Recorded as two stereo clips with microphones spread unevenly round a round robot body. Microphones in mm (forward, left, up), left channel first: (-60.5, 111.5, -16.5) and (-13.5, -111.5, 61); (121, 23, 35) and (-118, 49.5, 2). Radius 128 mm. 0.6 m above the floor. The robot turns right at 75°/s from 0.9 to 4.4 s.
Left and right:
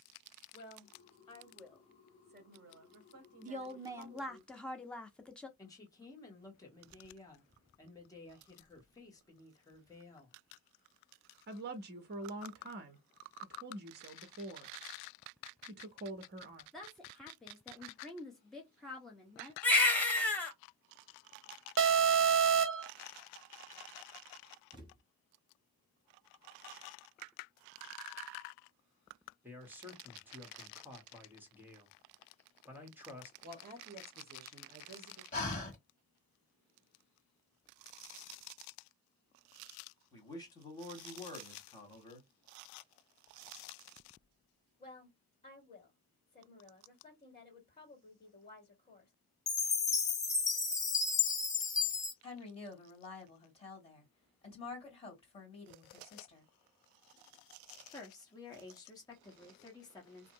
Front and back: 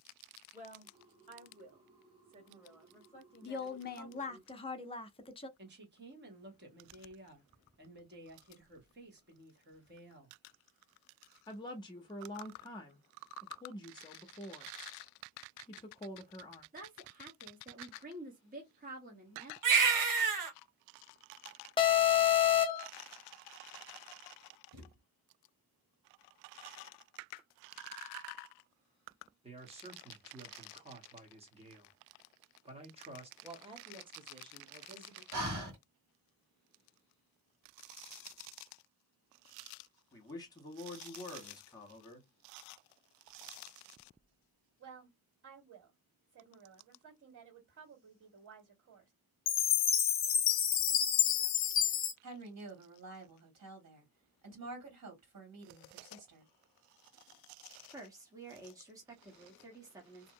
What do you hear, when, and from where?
0.5 s a woman speaking: 110° left, 0.9 m; by 4.4 s 10° left, 0.9 m
3.4 s a woman speaking: 15° right, 0.6 m; by 5.5 s 60° left, 0.6 m
5.6 s a woman speaking: 155° left, 1.5 m
11.5 s a woman speaking: 70° right, 0.5 m
16.7 s a woman speaking: 165° left, 0.9 m
19.6 s a baby crying: 175° right, 1.1 m
21.8 s an alarm: 70° right, 0.5 m
24.7 s a thud: 150° right, 1.4 m
29.4 s a man speaking: 175° left, 1.2 m
33.4 s a woman speaking: 135° right, 1.0 m
35.3 s breathing: 160° left, 1.7 m
40.1 s a man speaking: 70° left, 1.2 m
44.8 s a woman speaking: 150° left, 2.0 m
49.5 s a chime: 35° left, 0.7 m
52.2 s a woman speaking: 165° left, 2.5 m
57.9 s a woman speaking: 120° left, 0.9 m